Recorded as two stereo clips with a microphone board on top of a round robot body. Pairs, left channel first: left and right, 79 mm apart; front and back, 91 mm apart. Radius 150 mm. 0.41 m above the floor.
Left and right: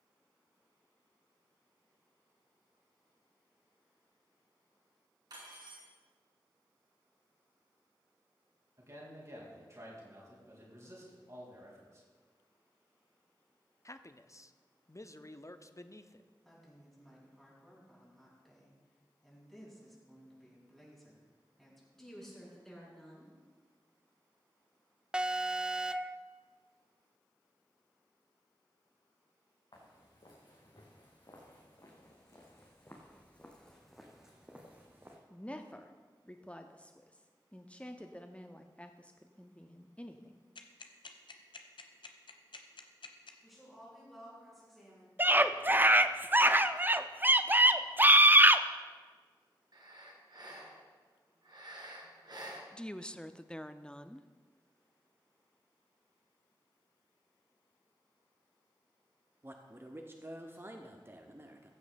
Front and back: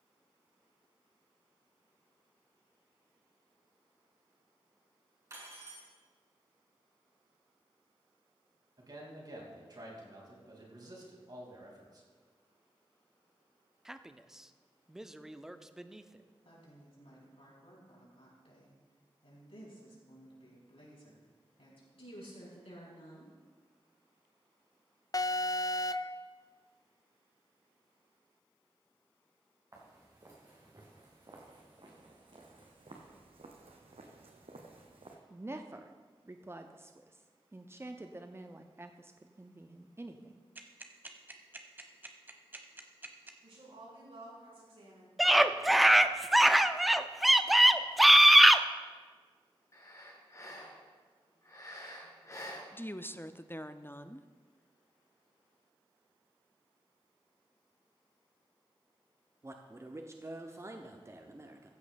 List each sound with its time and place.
5.3 s cutlery clinking: 125° right, 4 m
8.8 s a man speaking: 140° right, 4.5 m
13.8 s a man speaking: 95° left, 0.9 m
16.4 s a woman speaking: 5° left, 5.5 m
21.9 s a woman speaking: 5° left, 6 m
25.1 s an alarm: 15° right, 0.6 m
29.7 s footsteps: 120° left, 4 m; by 35.2 s 150° right, 2 m
35.3 s a woman speaking: 150° left, 1.0 m
40.5 s ticking: 110° left, 0.9 m
43.4 s a woman speaking: straight behind, 7 m
45.2 s a scream: 90° right, 0.9 m
49.7 s breathing: 60° right, 2 m
52.7 s a woman speaking: 25° left, 0.8 m
59.4 s a man speaking: 135° right, 1.2 m